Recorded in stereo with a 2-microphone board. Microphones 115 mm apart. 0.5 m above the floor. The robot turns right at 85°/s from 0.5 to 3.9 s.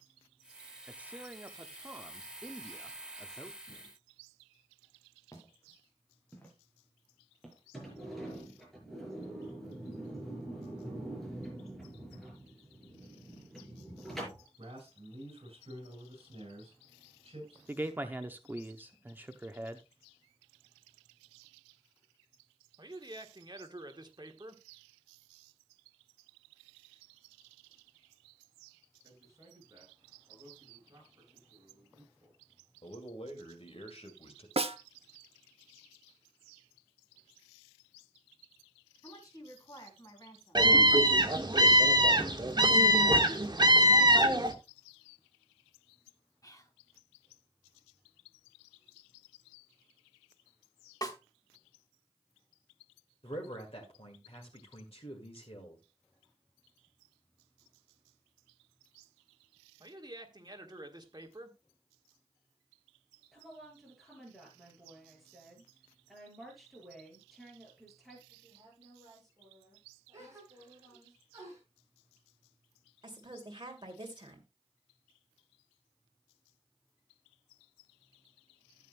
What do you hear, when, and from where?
0.9 s a man speaking: 10° right (ahead or behind), 0.6 m; by 3.6 s 20° left (ahead or behind), 0.6 m
3.7 s typing on a keyboard: 45° left (ahead or behind), 2.5 m; by 3.9 s 25° left (ahead or behind), 2.5 m
5.3 s footsteps: 25° left (ahead or behind), 3.5 m; by 7.6 s centre (ahead or behind), 3.5 m
7.7 s a sliding door: centre (ahead or behind), 6 m
14.6 s a man speaking: 50° right (ahead or behind), 7 m
17.7 s a man speaking: 15° right (ahead or behind), 0.7 m
22.8 s a man speaking: 40° right (ahead or behind), 1.3 m
29.0 s a man speaking: 30° right (ahead or behind), 7.5 m
32.8 s a man speaking: 55° left (ahead or behind), 2.5 m
34.6 s a snare drum: 60° right (ahead or behind), 0.7 m
39.0 s a woman speaking: 30° left (ahead or behind), 3.5 m
40.5 s a scream: 40° right (ahead or behind), 1.5 m
46.4 s whispering: 30° left (ahead or behind), 0.7 m
51.0 s a snare drum: 30° left (ahead or behind), 1.1 m
53.2 s a man speaking: 55° left (ahead or behind), 2.0 m
59.8 s a man speaking: 35° right (ahead or behind), 1.6 m
63.3 s a woman speaking: centre (ahead or behind), 8 m
68.3 s a woman speaking: 35° right (ahead or behind), 9.5 m
70.1 s a gasp: 25° right (ahead or behind), 7.5 m
73.0 s a woman speaking: 40° right (ahead or behind), 2.5 m